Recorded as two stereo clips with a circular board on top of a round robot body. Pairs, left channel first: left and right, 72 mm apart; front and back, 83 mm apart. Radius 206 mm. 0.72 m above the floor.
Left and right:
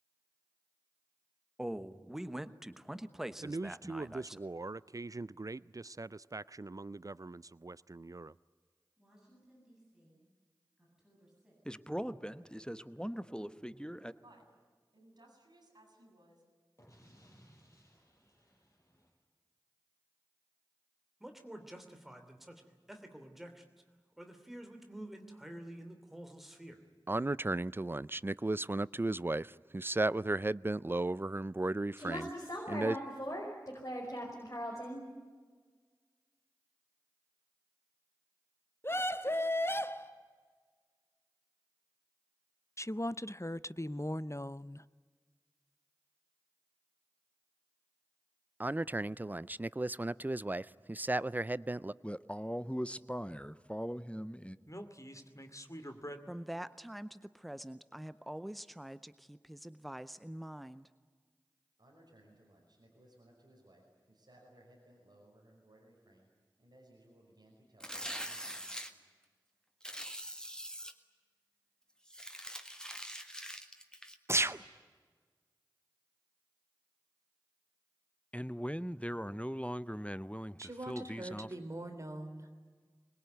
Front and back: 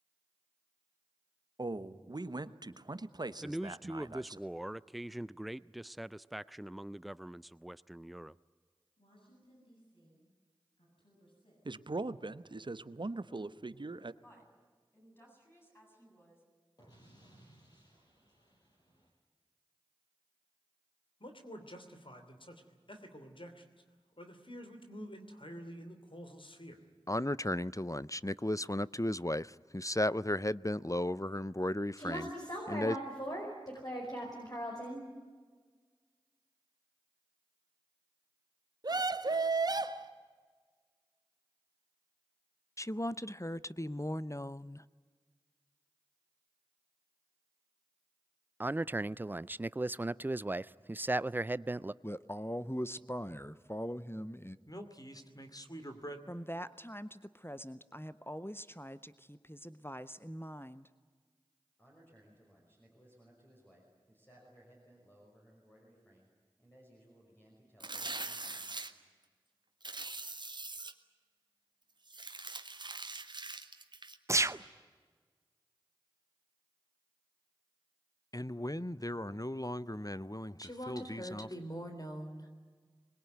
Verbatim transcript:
Oh, we went to twenty The places news, that too, night, of I this suppose. war occasioned great dissatisfaction among the governments of Western Europe. Washington, D C, October His sixth. Broadbent is as wonderful a figure at But, industrious as he was, much more justified than such ethical objections are the fears which move entirely in the causal sphere. On returning to lunch, Nicholas went up to his wife, who sat with her head bent low over her embroidery She frame, must be and somewhere as on the floor, declared Captain Carlton. She wanted her to be more known. On returning to lunch, Nicholas went up to his wife, who sat with her head bent low. Let all who aspire follow him in. Milk yeast makes sweeter bread. From that time to the present, I have always tried to keep his advice in mind. On returning to lunch, Nicholas went up to his wife, who sat with her head bent low over her embroidery frame, and as usual began to tell her. And when there are no longer men willing to She fill wanted these her to be more known.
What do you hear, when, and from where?
1.6 s a man speaking: 175° right, 1.4 m
3.4 s a man speaking: 90° right, 0.6 m
9.0 s a woman speaking: 10° right, 8.5 m
11.7 s a man speaking: 165° left, 1.1 m
14.2 s a woman speaking: 65° right, 8 m
16.8 s an explosion: 40° left, 7 m
21.2 s a man speaking: 5° right, 3 m
27.1 s a man speaking: 35° right, 0.6 m
32.0 s a woman speaking: 40° left, 5.5 m
38.8 s a scream: 145° left, 1.7 m
42.8 s a woman speaking: 45° left, 0.7 m
48.6 s a man speaking: 135° right, 0.7 m
52.0 s a man speaking: 30° left, 1.0 m
54.7 s a man speaking: 45° left, 2.5 m
56.3 s a woman speaking: straight ahead, 0.9 m
61.8 s a man speaking: 65° right, 6 m
67.8 s tearing paper: 170° left, 2.0 m
74.3 s a gunshot: 135° right, 1.0 m
78.3 s a man speaking: 20° left, 0.8 m
80.6 s a woman speaking: 45° right, 3 m